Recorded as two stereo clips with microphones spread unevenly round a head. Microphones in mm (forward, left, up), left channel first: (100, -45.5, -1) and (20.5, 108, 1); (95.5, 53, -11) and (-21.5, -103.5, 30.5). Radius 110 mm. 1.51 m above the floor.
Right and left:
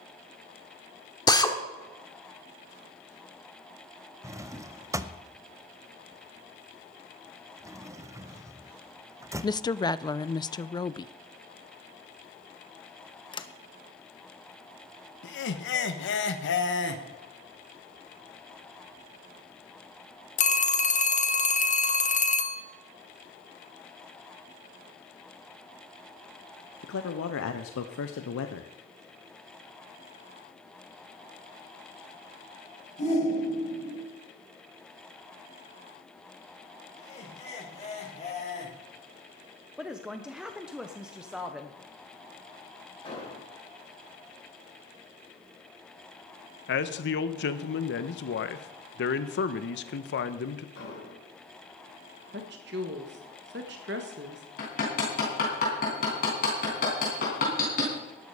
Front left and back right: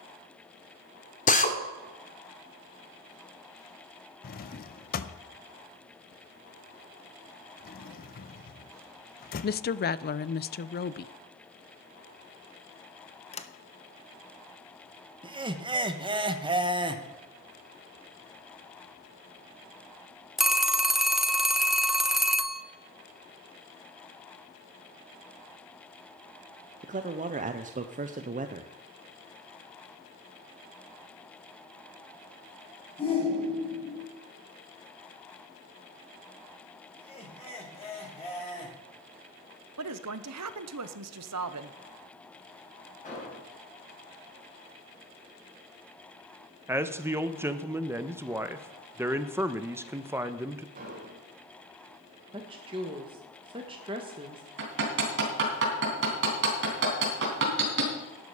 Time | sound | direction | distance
1.3 | a drill | straight ahead | 1.5 m
4.2 | a drawer | 65° left | 0.6 m
9.4 | a woman speaking | 5° left | 0.5 m
13.3 | a sliding door | 10° right | 0.9 m
15.2 | laughter | 70° right | 1.0 m
20.4 | a phone ringing | 55° right | 0.6 m
26.8 | a man speaking | 70° right | 0.7 m
33.0 | a shout | 15° right | 7.5 m
37.0 | laughter | 10° right | 6.5 m
39.8 | a woman speaking | 155° right | 0.8 m
43.0 | an explosion | straight ahead | 6 m
46.7 | a man speaking | 55° right | 0.9 m
50.8 | an explosion | 90° right | 3 m
52.3 | a woman speaking | 165° left | 1.4 m
54.6 | hammering | 115° right | 3.5 m